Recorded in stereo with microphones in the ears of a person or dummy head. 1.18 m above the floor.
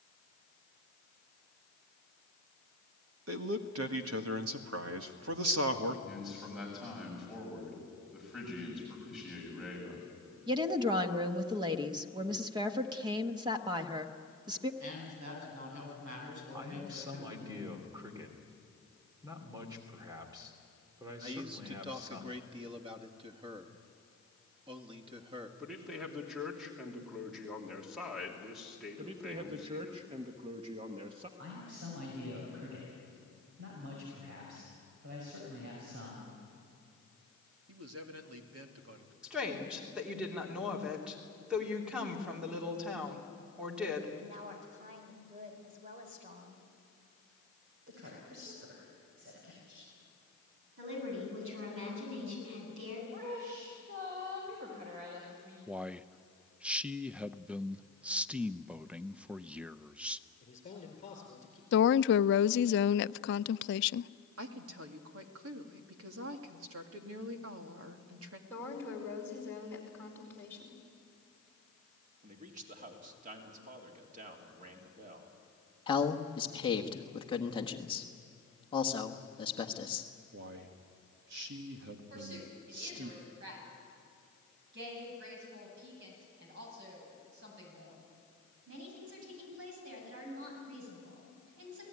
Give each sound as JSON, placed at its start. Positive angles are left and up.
{"t": 3.3, "sound": "a man speaking", "side_deg": -70, "distance_m": 1.7}
{"t": 6.1, "sound": "a man speaking", "side_deg": 5, "distance_m": 7.5}
{"t": 10.5, "sound": "a woman speaking", "side_deg": -30, "distance_m": 1.2}
{"t": 14.8, "sound": "a man speaking", "side_deg": -75, "distance_m": 10.0}
{"t": 16.5, "sound": "a man speaking", "side_deg": -15, "distance_m": 3.0}
{"t": 21.2, "sound": "a man speaking", "side_deg": -35, "distance_m": 2.0}
{"t": 25.6, "sound": "a man speaking", "side_deg": 5, "distance_m": 3.0}
{"t": 29.0, "sound": "a man speaking", "side_deg": -35, "distance_m": 1.2}
{"t": 31.4, "sound": "a man speaking", "side_deg": -65, "distance_m": 6.0}
{"t": 37.7, "sound": "a man speaking", "side_deg": -75, "distance_m": 2.5}
{"t": 39.2, "sound": "a woman speaking", "side_deg": 5, "distance_m": 3.0}
{"t": 44.2, "sound": "a woman speaking", "side_deg": -35, "distance_m": 4.0}
{"t": 47.9, "sound": "a woman speaking", "side_deg": -50, "distance_m": 5.5}
{"t": 50.8, "sound": "a woman speaking", "side_deg": -80, "distance_m": 9.0}
{"t": 53.1, "sound": "a woman speaking", "side_deg": -55, "distance_m": 5.0}
{"t": 55.7, "sound": "a man speaking", "side_deg": -10, "distance_m": 0.7}
{"t": 60.4, "sound": "a man speaking", "side_deg": 45, "distance_m": 4.5}
{"t": 61.7, "sound": "a woman speaking", "side_deg": 60, "distance_m": 0.5}
{"t": 64.4, "sound": "a woman speaking", "side_deg": -80, "distance_m": 2.0}
{"t": 68.5, "sound": "a woman speaking", "side_deg": 15, "distance_m": 4.5}
{"t": 72.2, "sound": "a man speaking", "side_deg": -50, "distance_m": 3.5}
{"t": 75.9, "sound": "a man speaking", "side_deg": 30, "distance_m": 1.5}
{"t": 80.3, "sound": "a man speaking", "side_deg": -55, "distance_m": 1.6}
{"t": 82.1, "sound": "a woman speaking", "side_deg": -70, "distance_m": 10.0}
{"t": 88.7, "sound": "a woman speaking", "side_deg": -85, "distance_m": 9.0}